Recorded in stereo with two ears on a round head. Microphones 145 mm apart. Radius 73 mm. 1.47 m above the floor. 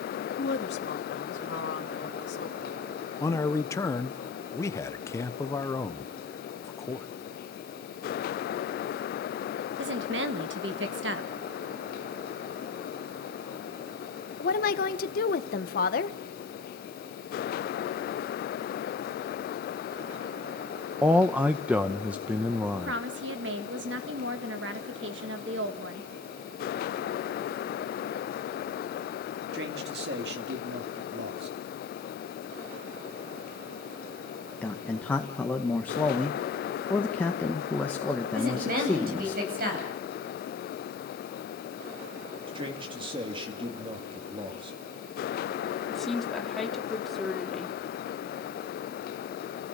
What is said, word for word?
Two other small towns are on the slope. On our return, we had a camp of our own, of course. Isn't manly to be fixed up. What am I going to do with them, Father? All I've done has been in line. The promise he had made was nothing more than a ratification of the old one. Strange to say, she did not get lost. And Tot followed more slowly, for the captain who escorted them was exceeding to be fixed up. Strange to say, she did not get lost. It seems the height of absurdity.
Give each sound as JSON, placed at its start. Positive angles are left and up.
{"t": 0.4, "sound": "a woman speaking", "side_deg": 70, "distance_m": 3.0}
{"t": 3.2, "sound": "a man speaking", "side_deg": 15, "distance_m": 1.0}
{"t": 9.8, "sound": "a woman speaking", "side_deg": -80, "distance_m": 1.8}
{"t": 14.4, "sound": "a woman speaking", "side_deg": 60, "distance_m": 1.4}
{"t": 21.0, "sound": "a man speaking", "side_deg": -10, "distance_m": 0.8}
{"t": 22.7, "sound": "a woman speaking", "side_deg": -80, "distance_m": 1.8}
{"t": 29.5, "sound": "a man speaking", "side_deg": -70, "distance_m": 2.5}
{"t": 34.6, "sound": "a man speaking", "side_deg": 10, "distance_m": 1.6}
{"t": 38.4, "sound": "a woman speaking", "side_deg": -65, "distance_m": 9.0}
{"t": 42.5, "sound": "a man speaking", "side_deg": -30, "distance_m": 3.0}
{"t": 45.9, "sound": "a woman speaking", "side_deg": 0, "distance_m": 3.0}